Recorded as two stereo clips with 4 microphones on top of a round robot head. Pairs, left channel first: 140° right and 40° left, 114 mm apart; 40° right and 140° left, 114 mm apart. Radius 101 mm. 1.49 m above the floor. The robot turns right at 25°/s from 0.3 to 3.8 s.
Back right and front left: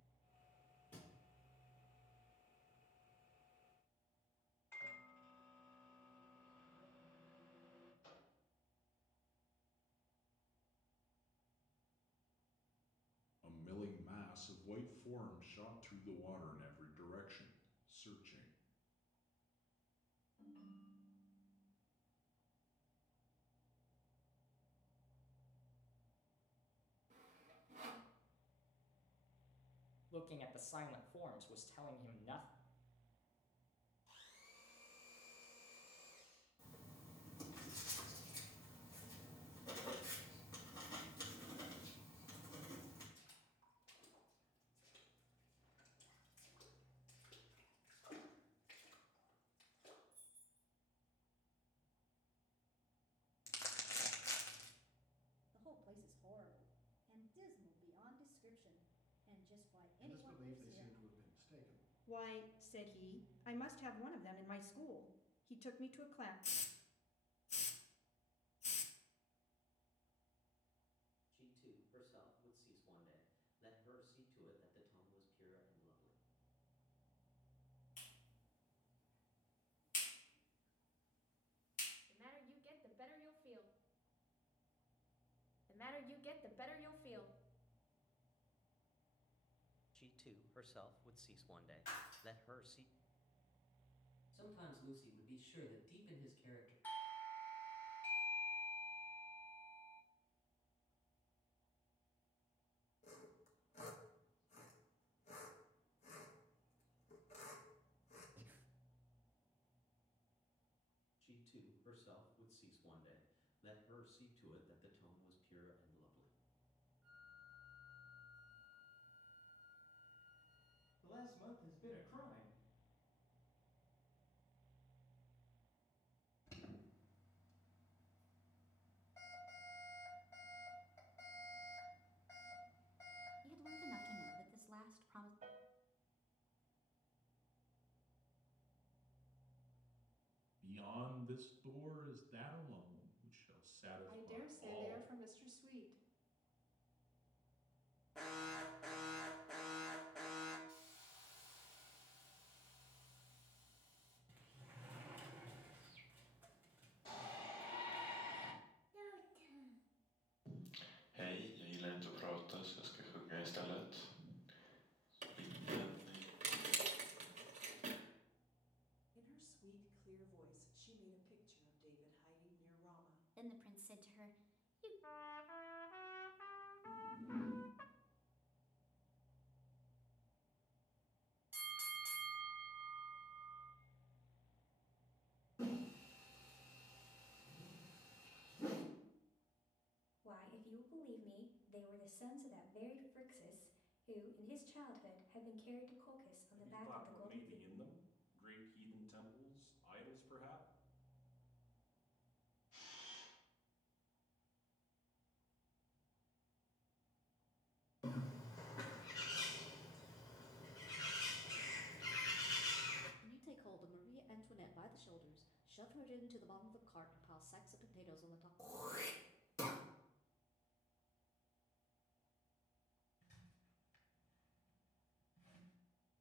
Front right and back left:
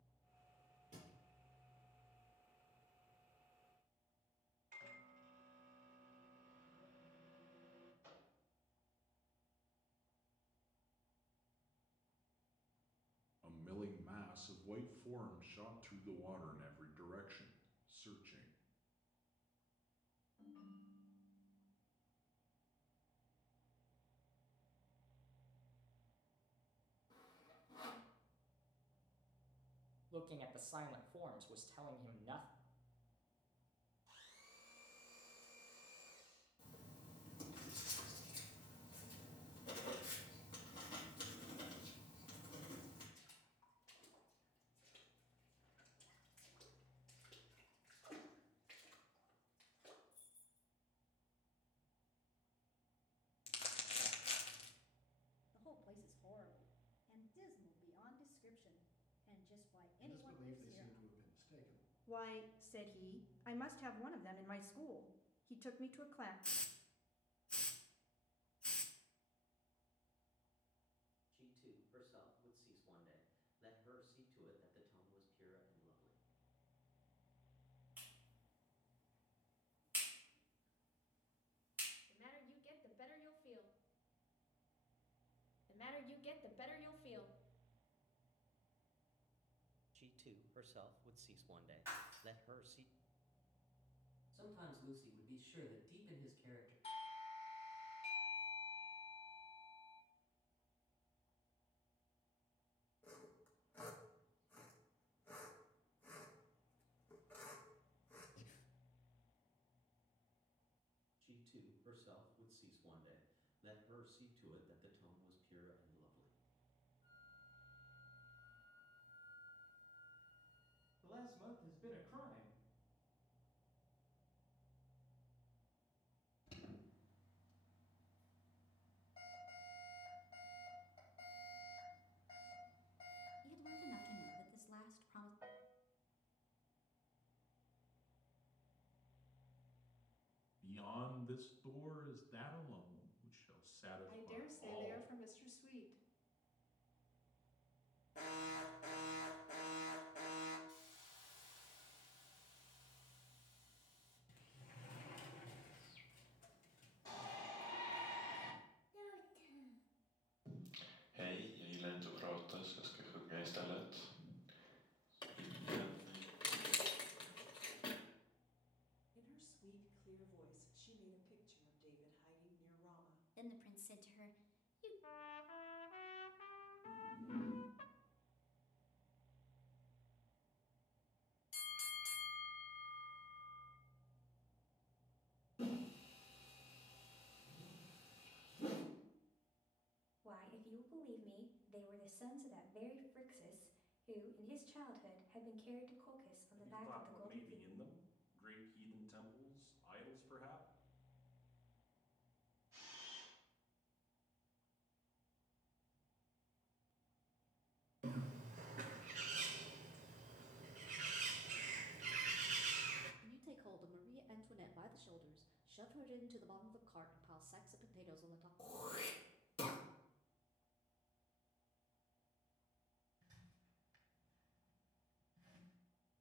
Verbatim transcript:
A milling mass of white forms shot through the water in every direction, searching. Looking at the silent forms was telling him nothing. The whole place is horrible and dismal beyond description. And just why anyone lives here. They seem to have been mistaken. Why, said he, I must have one of them in my school. He took me to a class. She too herself would cease one day. Let her see to it that the tone was pure and lovely. The madder you get, the better you'll feel. The madder you get, the better you'll feel. She too herself would cease one day. Let her see. Sometimes Lucy would be sure that deep in his character. She too herself would cease one day. Let her see to it that the tone was pure and lovely. The last month has been a crime. He had learned enough to know that this last promise. Beyond this door is that alone which shall satisfy all. I dare say they are from Mister Sweet. Hej, jag gillar inte att prata så jag ska sjunga istället. In her sweet, clear voice, she made a picture of David hiding near Rama. Then the prince said to her, "You..." Why, if you will believe me, they were the sons of that very Phrixus, who, in his childhood, had been carried to Colchis on the back of the golden maybe in them? Great heathen temples, idols perhaps? And you take hold of Maria Antoinette by the shoulders, shove her into the bottom of the cart, and pile sacks of potatoes on the top.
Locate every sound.
0.9 s a thud: 145° left, 4.5 m; by 1.1 s 150° left, 4.5 m
4.7 s a microwave: 150° left, 0.8 m
8.0 s a microwave: 150° right, 5 m
13.4 s a man speaking: 145° right, 0.9 m
20.4 s a ringtone: 105° right, 2.5 m
27.1 s sawing: 15° left, 0.5 m
30.1 s a man speaking: 170° right, 0.6 m
34.1 s a blender: 160° right, 2.5 m
36.6 s writing: 85° right, 3 m
43.1 s footsteps: 95° right, 5 m; by 50.0 s 140° right, 6.5 m
50.1 s keys jangling: 35° right, 2 m
53.5 s crumpling: 75° right, 0.6 m
55.5 s a woman speaking: 10° right, 0.8 m
60.0 s a man speaking: 40° right, 2 m
62.1 s a woman speaking: 110° right, 0.9 m
66.4 s a hiss: 120° right, 0.8 m
71.3 s a man speaking: 140° right, 4.5 m
78.0 s a clap: 145° right, 2.5 m
82.1 s a woman speaking: 40° right, 1.3 m
85.7 s a woman speaking: 70° right, 1.0 m
90.0 s a man speaking: 135° left, 0.5 m
91.8 s breaking glass: 150° right, 5 m
94.3 s a man speaking: 160° right, 3 m
96.8 s a doorbell: 65° right, 1.3 m
103.0 s sawing: 115° right, 1.1 m
108.4 s breathing: 35° right, 0.6 m
111.2 s a man speaking: 175° right, 2.5 m
117.0 s a flute: 50° right, 3 m
121.0 s a man speaking: 140° right, 1.9 m
126.5 s an alarm: 75° right, 4 m
133.4 s a woman speaking: 40° right, 1.0 m
135.4 s a piano: 65° left, 0.6 m
140.6 s a man speaking: 25° left, 1.5 m
144.1 s a woman speaking: 15° right, 1.4 m
148.2 s an alarm: 55° right, 1.1 m
150.7 s a hiss: 90° right, 4.5 m
154.3 s a sliding door: 40° right, 0.9 m
157.1 s a shout: 100° right, 4.5 m
158.9 s a child speaking: 35° right, 2 m
160.4 s singing: 165° right, 1.5 m
165.2 s keys jangling: 15° left, 1.1 m
169.2 s a woman speaking: 90° right, 2.5 m
173.4 s a woman speaking: 40° right, 0.8 m
175.0 s a trumpet: 70° right, 0.6 m
176.8 s a whoosh: 60° right, 0.7 m
181.5 s a bell: 35° right, 1.1 m
185.6 s a whoosh: 75° right, 1.6 m
190.2 s a woman speaking: 140° right, 2 m
196.6 s a man speaking: 105° right, 1.8 m
202.7 s a camera shutter: 155° right, 4 m
208.0 s a bird: 160° left, 0.6 m
213.2 s a woman speaking: straight behind, 0.5 m
218.6 s throat clearing: 80° right, 1.7 m
223.2 s a squeak: 165° right, 2 m